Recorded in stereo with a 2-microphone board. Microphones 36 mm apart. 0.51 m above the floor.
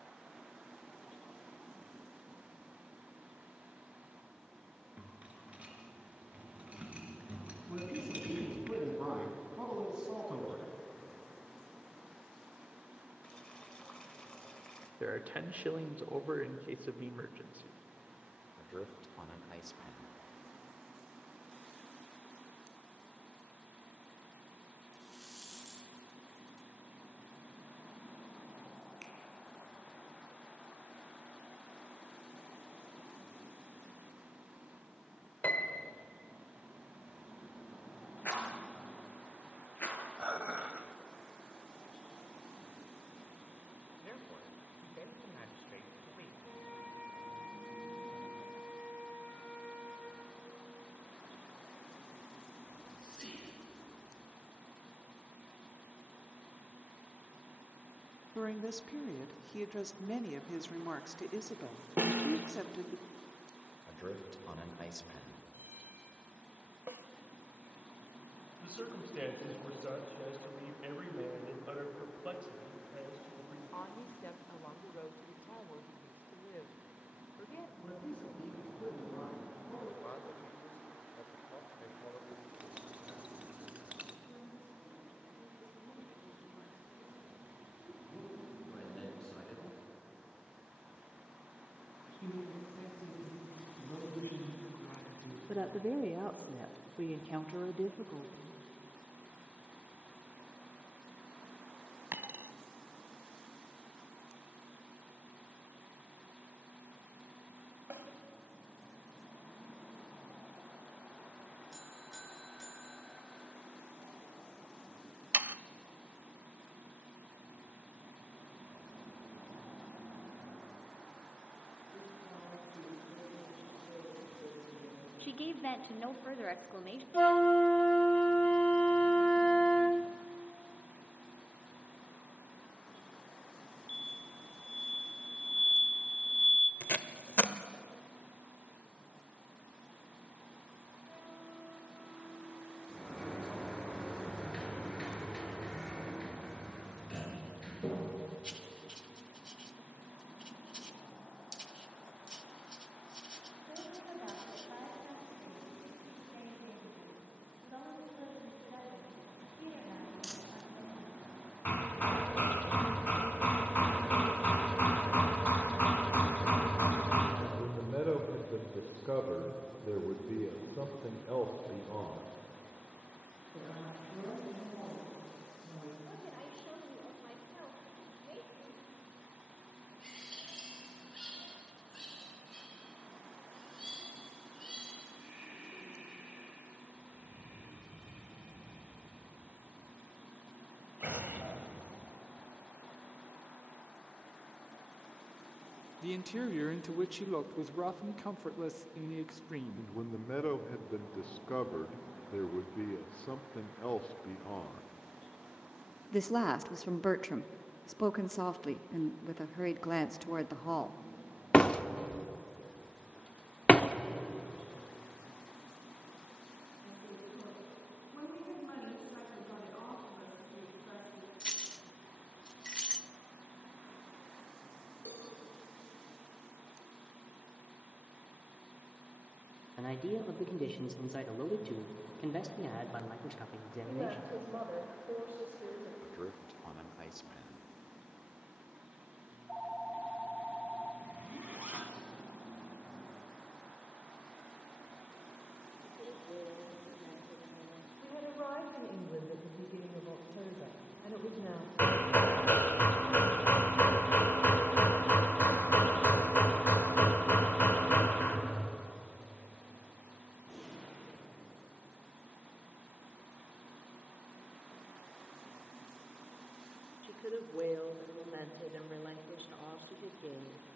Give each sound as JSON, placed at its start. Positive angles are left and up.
{"t": 5.0, "sound": "a rattle", "side_deg": -40, "distance_m": 3.5}
{"t": 7.7, "sound": "a man speaking", "side_deg": -25, "distance_m": 5.5}
{"t": 13.2, "sound": "boiling", "side_deg": 30, "distance_m": 2.5}
{"t": 15.0, "sound": "a man speaking", "side_deg": -45, "distance_m": 1.1}
{"t": 18.6, "sound": "a man speaking", "side_deg": 5, "distance_m": 1.2}
{"t": 24.9, "sound": "a rattle", "side_deg": 0, "distance_m": 7.5}
{"t": 29.0, "sound": "a finger snap", "side_deg": 20, "distance_m": 4.0}
{"t": 35.4, "sound": "a piano", "side_deg": 55, "distance_m": 2.0}
{"t": 38.2, "sound": "a rattle", "side_deg": 50, "distance_m": 3.0}
{"t": 40.2, "sound": "dishes clattering", "side_deg": -40, "distance_m": 1.5}
{"t": 44.0, "sound": "a man speaking", "side_deg": 40, "distance_m": 2.5}
{"t": 46.4, "sound": "a flute", "side_deg": -55, "distance_m": 6.5}
{"t": 52.7, "sound": "whispering", "side_deg": 25, "distance_m": 8.0}
{"t": 58.4, "sound": "a woman speaking", "side_deg": 25, "distance_m": 1.1}
{"t": 62.0, "sound": "a snare drum", "side_deg": -50, "distance_m": 2.0}
{"t": 63.9, "sound": "a man speaking", "side_deg": 15, "distance_m": 2.5}
{"t": 65.5, "sound": "a bell", "side_deg": -60, "distance_m": 3.5}
{"t": 66.9, "sound": "a snare drum", "side_deg": -70, "distance_m": 1.2}
{"t": 68.6, "sound": "a man speaking", "side_deg": -35, "distance_m": 3.5}
{"t": 73.7, "sound": "a woman speaking", "side_deg": 60, "distance_m": 1.4}
{"t": 77.8, "sound": "a man speaking", "side_deg": 35, "distance_m": 6.0}
{"t": 80.0, "sound": "a man speaking", "side_deg": 60, "distance_m": 2.5}
{"t": 82.3, "sound": "writing", "side_deg": -40, "distance_m": 1.3}
{"t": 84.3, "sound": "a woman speaking", "side_deg": 40, "distance_m": 7.5}
{"t": 88.1, "sound": "a man speaking", "side_deg": 25, "distance_m": 7.5}
{"t": 92.2, "sound": "a woman speaking", "side_deg": 80, "distance_m": 5.5}
{"t": 95.5, "sound": "a woman speaking", "side_deg": -40, "distance_m": 0.9}
{"t": 102.1, "sound": "a dropped coin", "side_deg": -75, "distance_m": 0.9}
{"t": 107.9, "sound": "a snare drum", "side_deg": -70, "distance_m": 3.0}
{"t": 111.7, "sound": "a buzzer", "side_deg": -10, "distance_m": 6.0}
{"t": 115.3, "sound": "sawing", "side_deg": -60, "distance_m": 0.6}
{"t": 121.9, "sound": "a man speaking", "side_deg": -70, "distance_m": 9.0}
{"t": 125.2, "sound": "a woman speaking", "side_deg": 40, "distance_m": 1.1}
{"t": 127.1, "sound": "a flute", "side_deg": 35, "distance_m": 1.2}
{"t": 133.9, "sound": "an explosion", "side_deg": -40, "distance_m": 1.4}
{"t": 136.8, "sound": "tape being pulled", "side_deg": 50, "distance_m": 1.0}
{"t": 141.1, "sound": "a flute", "side_deg": -40, "distance_m": 3.0}
{"t": 142.9, "sound": "a sliding door", "side_deg": 25, "distance_m": 4.5}
{"t": 148.4, "sound": "writing", "side_deg": -25, "distance_m": 1.6}
{"t": 153.7, "sound": "a woman speaking", "side_deg": -70, "distance_m": 4.0}
{"t": 160.2, "sound": "crumpling", "side_deg": -10, "distance_m": 2.5}
{"t": 161.7, "sound": "hammering", "side_deg": 50, "distance_m": 2.5}
{"t": 167.4, "sound": "a man speaking", "side_deg": -45, "distance_m": 1.9}
{"t": 173.5, "sound": "a woman speaking", "side_deg": -65, "distance_m": 7.5}
{"t": 176.0, "sound": "a woman speaking", "side_deg": 30, "distance_m": 2.0}
{"t": 180.0, "sound": "a bird", "side_deg": 25, "distance_m": 5.0}
{"t": 185.1, "sound": "breathing", "side_deg": -50, "distance_m": 8.0}
{"t": 191.0, "sound": "an explosion", "side_deg": -55, "distance_m": 1.2}
{"t": 196.0, "sound": "a man speaking", "side_deg": -5, "distance_m": 0.9}
{"t": 199.8, "sound": "a man speaking", "side_deg": 40, "distance_m": 0.9}
{"t": 206.1, "sound": "a woman speaking", "side_deg": 10, "distance_m": 0.6}
{"t": 211.5, "sound": "a door slam", "side_deg": 35, "distance_m": 0.8}
{"t": 216.8, "sound": "a woman speaking", "side_deg": 60, "distance_m": 6.0}
{"t": 221.4, "sound": "keys jangling", "side_deg": 25, "distance_m": 0.5}
{"t": 225.1, "sound": "a cowbell", "side_deg": 65, "distance_m": 8.5}
{"t": 229.8, "sound": "a man speaking", "side_deg": 25, "distance_m": 1.5}
{"t": 233.9, "sound": "a woman speaking", "side_deg": -60, "distance_m": 2.5}
{"t": 236.0, "sound": "a man speaking", "side_deg": -10, "distance_m": 1.1}
{"t": 239.3, "sound": "a phone ringing", "side_deg": 10, "distance_m": 2.5}
{"t": 241.0, "sound": "a zipper", "side_deg": -45, "distance_m": 2.5}
{"t": 245.8, "sound": "a woman speaking", "side_deg": -35, "distance_m": 1.5}
{"t": 248.0, "sound": "a woman speaking", "side_deg": 55, "distance_m": 2.0}
{"t": 251.8, "sound": "hammering", "side_deg": 60, "distance_m": 1.9}
{"t": 260.5, "sound": "a gunshot", "side_deg": 20, "distance_m": 7.5}
{"t": 267.0, "sound": "a woman speaking", "side_deg": -45, "distance_m": 1.6}